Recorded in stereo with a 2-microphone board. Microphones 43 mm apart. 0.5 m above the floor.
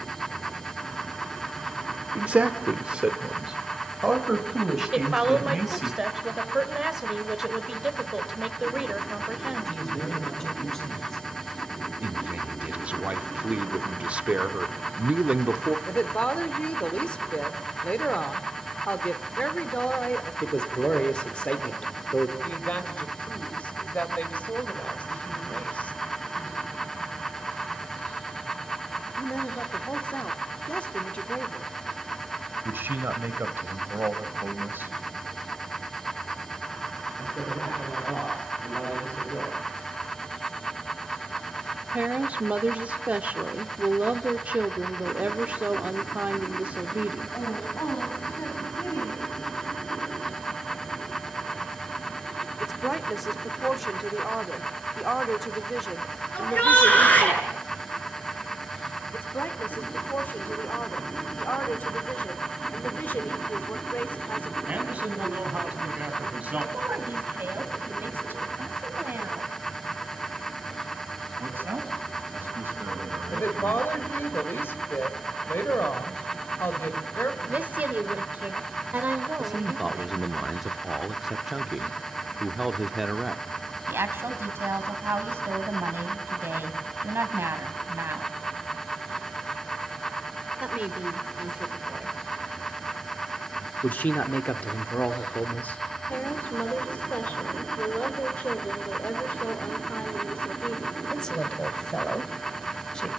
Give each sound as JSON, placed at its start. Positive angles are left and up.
{"t": 2.1, "sound": "a man speaking", "side_deg": -40, "distance_m": 1.0}
{"t": 4.9, "sound": "a woman speaking", "side_deg": -15, "distance_m": 1.9}
{"t": 9.7, "sound": "a man speaking", "side_deg": 30, "distance_m": 5.5}
{"t": 12.0, "sound": "a man speaking", "side_deg": -35, "distance_m": 1.2}
{"t": 15.9, "sound": "a woman speaking", "side_deg": 25, "distance_m": 1.3}
{"t": 20.4, "sound": "a man speaking", "side_deg": 25, "distance_m": 1.5}
{"t": 22.4, "sound": "a woman speaking", "side_deg": 35, "distance_m": 2.5}
{"t": 29.2, "sound": "a man speaking", "side_deg": 30, "distance_m": 1.3}
{"t": 32.6, "sound": "a man speaking", "side_deg": -60, "distance_m": 1.9}
{"t": 37.2, "sound": "a man speaking", "side_deg": 25, "distance_m": 9.0}
{"t": 41.9, "sound": "a woman speaking", "side_deg": -40, "distance_m": 0.9}
{"t": 47.3, "sound": "a woman speaking", "side_deg": 70, "distance_m": 3.5}
{"t": 52.6, "sound": "a woman speaking", "side_deg": 0, "distance_m": 1.0}
{"t": 56.3, "sound": "a shout", "side_deg": 35, "distance_m": 8.0}
{"t": 59.1, "sound": "a woman speaking", "side_deg": 45, "distance_m": 1.5}
{"t": 64.7, "sound": "a man speaking", "side_deg": -35, "distance_m": 4.5}
{"t": 66.7, "sound": "a woman speaking", "side_deg": -55, "distance_m": 3.5}
{"t": 71.4, "sound": "a man speaking", "side_deg": -60, "distance_m": 3.0}
{"t": 73.3, "sound": "a woman speaking", "side_deg": 60, "distance_m": 2.5}
{"t": 77.5, "sound": "a woman speaking", "side_deg": -40, "distance_m": 1.7}
{"t": 79.4, "sound": "a man speaking", "side_deg": -5, "distance_m": 0.8}
{"t": 83.9, "sound": "a woman speaking", "side_deg": -75, "distance_m": 2.5}
{"t": 90.6, "sound": "a woman speaking", "side_deg": -35, "distance_m": 1.9}
{"t": 93.8, "sound": "a man speaking", "side_deg": 40, "distance_m": 1.0}
{"t": 96.1, "sound": "a woman speaking", "side_deg": 45, "distance_m": 1.7}
{"t": 101.1, "sound": "a woman speaking", "side_deg": 20, "distance_m": 1.9}